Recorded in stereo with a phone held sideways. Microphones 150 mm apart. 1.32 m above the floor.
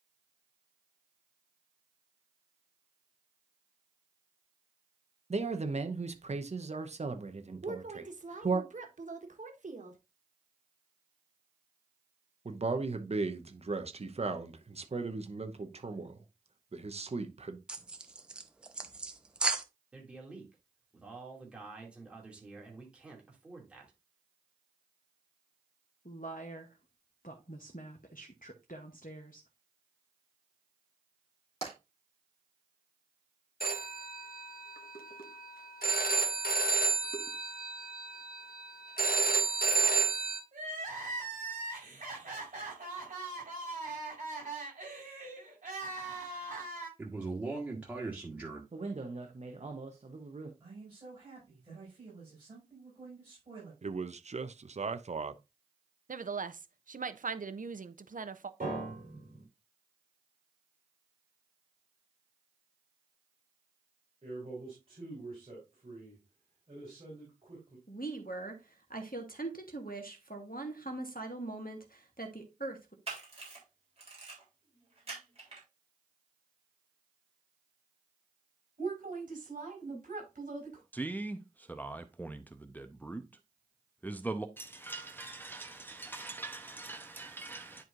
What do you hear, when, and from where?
5.3 s a man speaking: 45° right (ahead or behind), 0.9 m
7.6 s a woman speaking: 55° right (ahead or behind), 1.2 m
12.4 s a man speaking: 45° right (ahead or behind), 0.9 m
17.7 s tearing paper: 5° right (ahead or behind), 0.7 m
19.9 s a man speaking: 5° right (ahead or behind), 2.5 m
26.1 s a woman speaking: 65° left (ahead or behind), 0.9 m
31.6 s tapping: 45° left (ahead or behind), 2.5 m
33.6 s a phone ringing: 75° left (ahead or behind), 1.2 m
40.5 s crying: 55° right (ahead or behind), 7.5 m
47.0 s a man speaking: 10° right (ahead or behind), 1.2 m
48.7 s a man speaking: 45° right (ahead or behind), 1.0 m
50.6 s a man speaking: 30° right (ahead or behind), 5.5 m
53.8 s a man speaking: 50° right (ahead or behind), 0.6 m
56.1 s a woman speaking: 65° right (ahead or behind), 0.6 m
58.6 s a piano: 60° right (ahead or behind), 4 m
64.2 s a man speaking: 40° right (ahead or behind), 3.5 m
67.9 s a woman speaking: 70° left (ahead or behind), 1.3 m
73.1 s a camera shutter: 40° right (ahead or behind), 3.5 m
78.8 s a woman speaking: 65° right (ahead or behind), 5 m
80.9 s a man speaking: 10° left (ahead or behind), 0.5 m
84.6 s a chime: 15° left (ahead or behind), 0.7 m